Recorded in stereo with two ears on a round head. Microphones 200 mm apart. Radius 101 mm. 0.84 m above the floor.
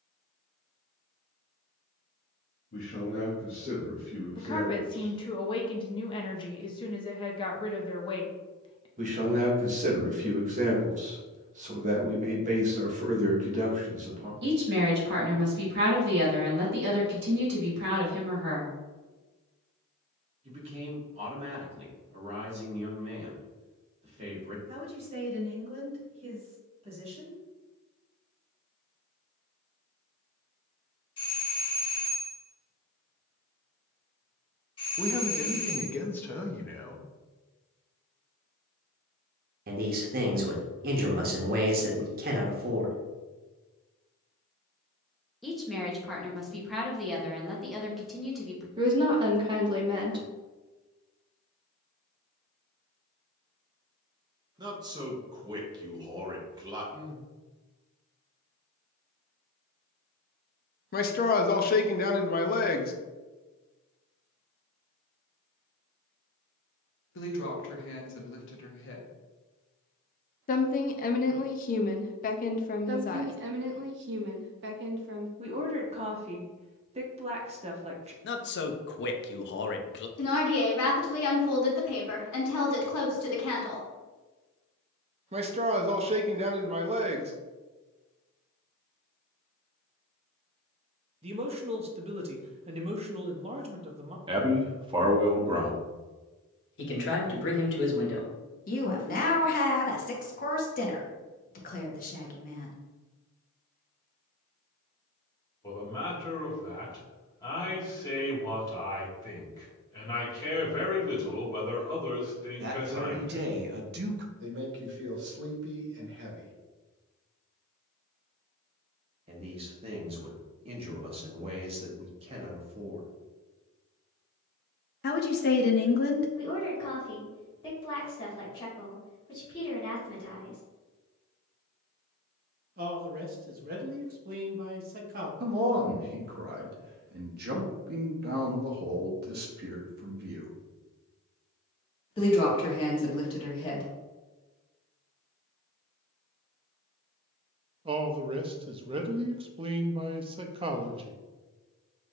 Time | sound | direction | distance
2.7 | a man speaking | 40° left (ahead or behind) | 1.2 m
4.3 | a woman speaking | 20° left (ahead or behind) | 0.6 m
9.0 | a man speaking | 35° right (ahead or behind) | 1.2 m
14.4 | a woman speaking | 50° right (ahead or behind) | 1.6 m
20.4 | a man speaking | 30° right (ahead or behind) | 1.5 m
24.7 | a woman speaking | 25° right (ahead or behind) | 1.4 m
31.2 | a doorbell | 25° left (ahead or behind) | 1.2 m
35.0 | a man speaking | 10° left (ahead or behind) | 0.6 m
39.7 | a man speaking | 45° right (ahead or behind) | 0.9 m
45.4 | a woman speaking | centre (ahead or behind) | 0.9 m
48.8 | a woman speaking | 20° right (ahead or behind) | 0.9 m
54.6 | a man speaking | 20° right (ahead or behind) | 0.9 m
60.9 | a man speaking | 40° left (ahead or behind) | 0.6 m
67.2 | a woman speaking | 60° left (ahead or behind) | 1.2 m
70.5 | a woman speaking | 35° left (ahead or behind) | 0.5 m
72.9 | a woman speaking | 50° right (ahead or behind) | 0.7 m
75.4 | a woman speaking | 30° right (ahead or behind) | 0.9 m
78.2 | a man speaking | 50° left (ahead or behind) | 0.6 m
80.2 | a woman speaking | 75° left (ahead or behind) | 1.4 m
85.3 | a man speaking | 30° right (ahead or behind) | 0.6 m
91.2 | a man speaking | 30° right (ahead or behind) | 0.7 m
94.3 | a man speaking | 20° right (ahead or behind) | 0.8 m
96.8 | a man speaking | 55° left (ahead or behind) | 1.5 m
98.7 | a woman speaking | 40° left (ahead or behind) | 1.2 m
105.6 | a man speaking | 15° left (ahead or behind) | 1.8 m
112.6 | a man speaking | 45° right (ahead or behind) | 0.8 m
114.4 | a man speaking | 50° right (ahead or behind) | 1.2 m
119.3 | a man speaking | 25° right (ahead or behind) | 1.1 m
125.0 | a woman speaking | 45° left (ahead or behind) | 0.5 m
126.4 | a woman speaking | 20° left (ahead or behind) | 2.0 m
132.8 | a man speaking | 40° right (ahead or behind) | 0.8 m
135.4 | a man speaking | 45° right (ahead or behind) | 0.9 m
142.2 | a woman speaking | 25° left (ahead or behind) | 1.7 m
147.8 | a man speaking | 25° right (ahead or behind) | 0.6 m